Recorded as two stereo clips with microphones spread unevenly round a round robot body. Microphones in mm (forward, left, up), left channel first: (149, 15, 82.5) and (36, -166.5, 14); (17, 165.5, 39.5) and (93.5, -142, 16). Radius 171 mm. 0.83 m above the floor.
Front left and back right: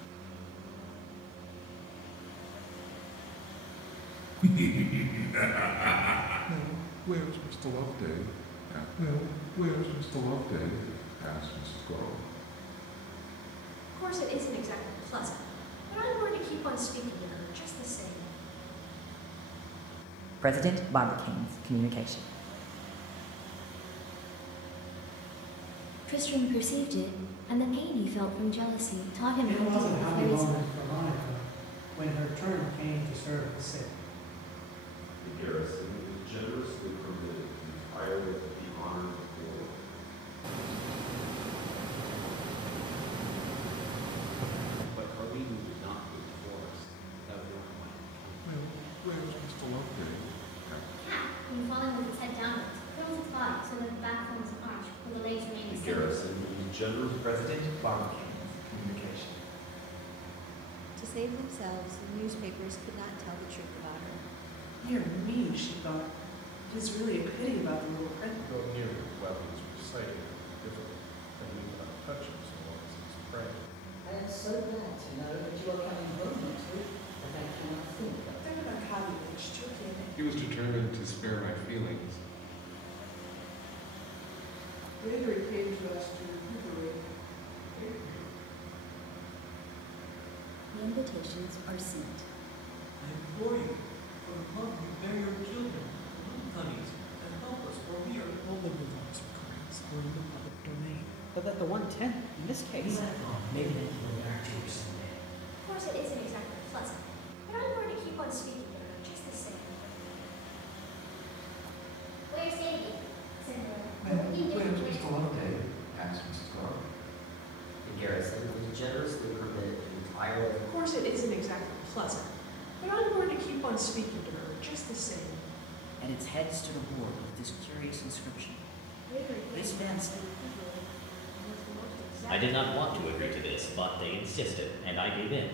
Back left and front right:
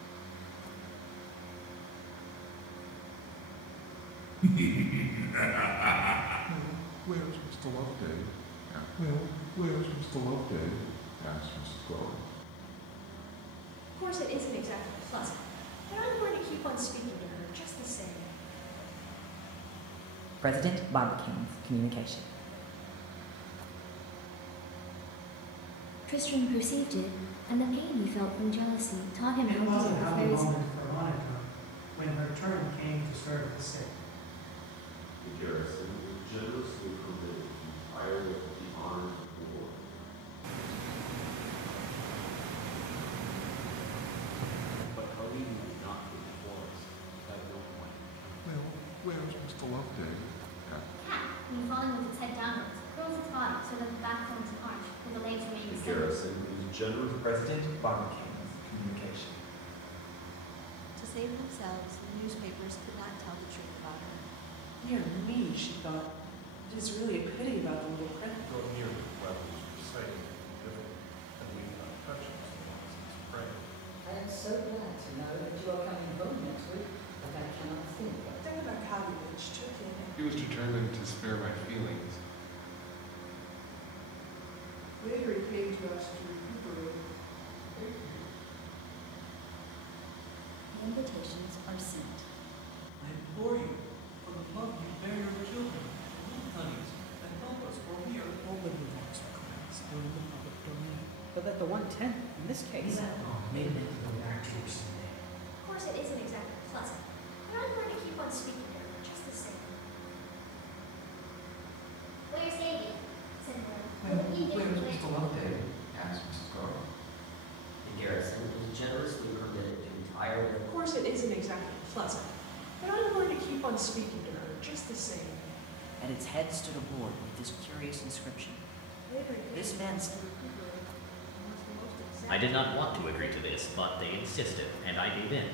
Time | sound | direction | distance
4.4 | laughter | 165° right | 1.0 m
6.5 | a man speaking | 115° right | 0.6 m
9.0 | a man speaking | 50° left | 0.9 m
14.0 | a woman speaking | 40° left | 1.8 m
20.4 | a man speaking | 135° right | 0.5 m
26.1 | a woman speaking | 70° left | 0.8 m
29.5 | a man speaking | 145° left | 2.5 m
35.2 | a man speaking | 75° left | 3.5 m
40.4 | a hiss | 65° right | 1.0 m
45.0 | a man speaking | straight behind | 1.1 m
48.5 | a man speaking | 75° left | 0.7 m
50.9 | a woman speaking | 20° left | 3.5 m
55.7 | a man speaking | 20° left | 3 m
57.2 | a man speaking | 125° left | 1.9 m
61.0 | a woman speaking | 90° right | 0.9 m
64.8 | a woman speaking | 25° left | 2 m
68.4 | a man speaking | 70° right | 1.8 m
74.0 | a man speaking | 5° left | 3 m
78.4 | a woman speaking | 5° left | 3 m
80.2 | a man speaking | 10° left | 2 m
85.0 | a woman speaking | 10° left | 3 m
87.7 | a man speaking | 50° left | 3.5 m
90.7 | a woman speaking | 100° right | 1.0 m
93.0 | a man speaking | 5° left | 3.5 m
98.4 | a man speaking | 5° right | 0.9 m
101.3 | a man speaking | 10° right | 1.0 m
102.7 | a man speaking | 110° left | 2 m
105.6 | a woman speaking | 80° left | 1.9 m
112.3 | a woman speaking | 50° left | 1.5 m
114.0 | a man speaking | 95° left | 3 m
117.8 | a man speaking | 70° left | 2.5 m
120.7 | a woman speaking | straight ahead | 3 m
126.0 | a man speaking | 15° left | 1.2 m
129.1 | a woman speaking | 155° left | 0.7 m
132.3 | a man speaking | 130° left | 0.7 m